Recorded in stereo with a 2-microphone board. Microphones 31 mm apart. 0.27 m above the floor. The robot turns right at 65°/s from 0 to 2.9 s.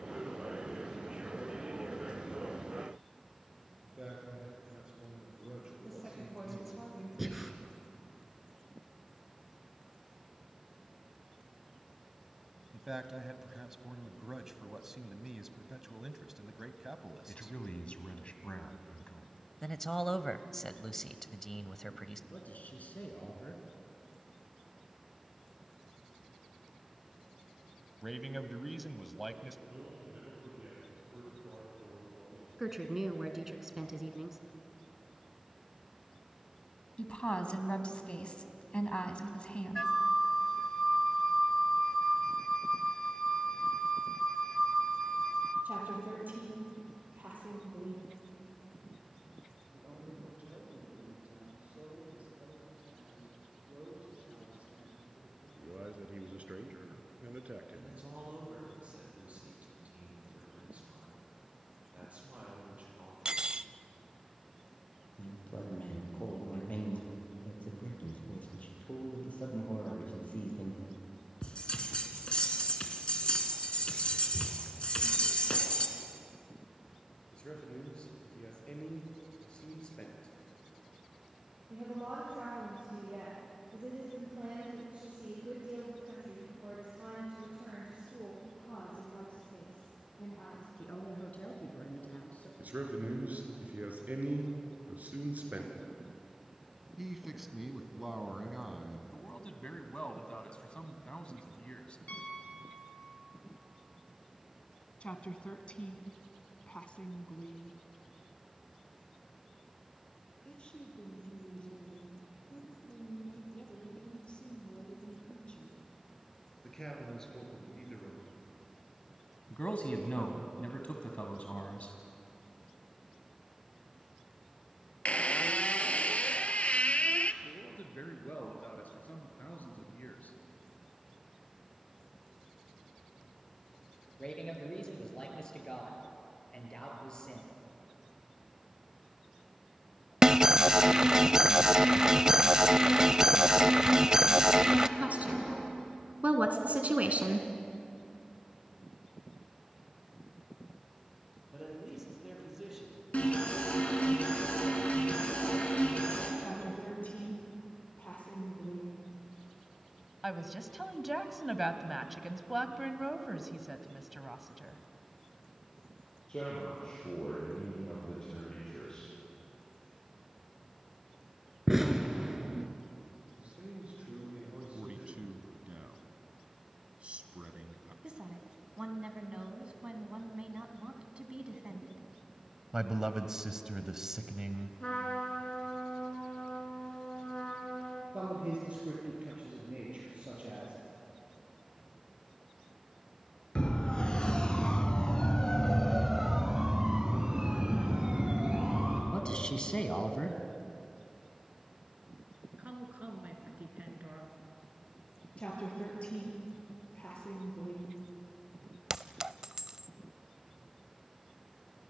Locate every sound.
3.8 s a man speaking: 30° right (ahead or behind), 7 m
5.8 s a woman speaking: 5° left (ahead or behind), 9 m
7.2 s breathing: 5° right (ahead or behind), 2.5 m
12.7 s a man speaking: 15° right (ahead or behind), 1.5 m
17.3 s a man speaking: 45° left (ahead or behind), 2 m
19.6 s a man speaking: 15° left (ahead or behind), 1.1 m
22.3 s a man speaking: 70° left (ahead or behind), 4 m
28.0 s a man speaking: centre (ahead or behind), 1.3 m
29.7 s a man speaking: 50° right (ahead or behind), 8 m
32.6 s a woman speaking: 10° right (ahead or behind), 2.5 m
37.0 s a woman speaking: 40° left (ahead or behind), 2.5 m
39.8 s a flute: 20° left (ahead or behind), 1.1 m
45.6 s a woman speaking: 80° right, 7.5 m
49.7 s a woman speaking: 60° right (ahead or behind), 10 m
55.6 s a man speaking: 50° right (ahead or behind), 3 m
57.7 s a man speaking: 55° right (ahead or behind), 9.5 m
63.2 s cutlery clinking: 30° right (ahead or behind), 0.6 m
65.2 s a man speaking: 55° left (ahead or behind), 6.5 m
71.4 s a bell: 40° left (ahead or behind), 2.5 m
77.3 s a man speaking: 35° left (ahead or behind), 5.5 m
81.7 s a woman speaking: 45° right (ahead or behind), 6 m
88.4 s a woman speaking: 45° left (ahead or behind), 6 m
90.8 s a woman speaking: 65° left (ahead or behind), 3.5 m
92.6 s a man speaking: 70° right (ahead or behind), 4.5 m
97.0 s a man speaking: 5° right (ahead or behind), 2.5 m
99.1 s a man speaking: 40° left (ahead or behind), 2.5 m
102.1 s a piano: 65° left (ahead or behind), 3.5 m
105.0 s a woman speaking: 45° left (ahead or behind), 1.9 m
110.5 s a woman speaking: 40° left (ahead or behind), 6 m
116.6 s a man speaking: 20° left (ahead or behind), 6 m
119.5 s a man speaking: 55° left (ahead or behind), 2 m
125.0 s a squeak: 50° left (ahead or behind), 1.0 m
127.4 s a man speaking: 75° left (ahead or behind), 3.5 m
134.2 s a man speaking: 30° left (ahead or behind), 5.5 m
140.2 s an alarm: 25° right (ahead or behind), 0.7 m
145.0 s a woman speaking: 60° right (ahead or behind), 2.5 m
151.5 s a man speaking: 15° right (ahead or behind), 8 m
153.1 s an alarm: 50° left (ahead or behind), 4.5 m
156.4 s a woman speaking: 70° left (ahead or behind), 9 m
160.2 s a woman speaking: 5° right (ahead or behind), 1.6 m
166.3 s a man speaking: 25° left (ahead or behind), 6 m
171.7 s an explosion: 10° right (ahead or behind), 1.8 m
173.3 s a man speaking: 45° right (ahead or behind), 9 m
174.7 s a man speaking: 45° right (ahead or behind), 1.8 m
178.0 s a woman speaking: 40° right (ahead or behind), 2.5 m
182.7 s a man speaking: 20° right (ahead or behind), 1.5 m
184.8 s a trumpet: 40° left (ahead or behind), 3.5 m
188.1 s a man speaking: 45° right (ahead or behind), 5.5 m
193.6 s a siren: 30° left (ahead or behind), 3 m; by 199.0 s 30° right (ahead or behind), 4 m
199.1 s a man speaking: 35° left (ahead or behind), 2.5 m
202.6 s a woman speaking: 65° right (ahead or behind), 4 m
205.4 s a woman speaking: 45° left (ahead or behind), 5.5 m
208.9 s a clink: 25° right (ahead or behind), 0.5 m